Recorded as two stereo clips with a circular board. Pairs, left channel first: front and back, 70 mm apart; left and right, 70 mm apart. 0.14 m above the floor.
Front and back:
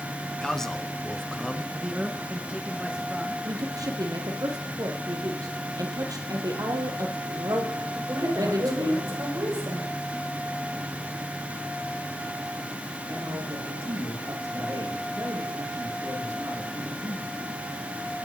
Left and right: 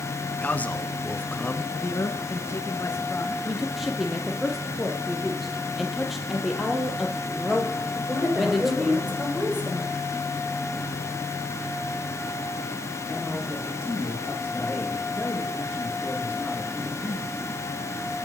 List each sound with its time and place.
0.4 s a man speaking: 75° left, 1.2 m
1.7 s a man speaking: 120° left, 1.4 m
3.5 s a woman speaking: 175° right, 3 m
8.0 s a woman speaking: 150° right, 9.5 m
13.1 s a man speaking: 170° left, 8 m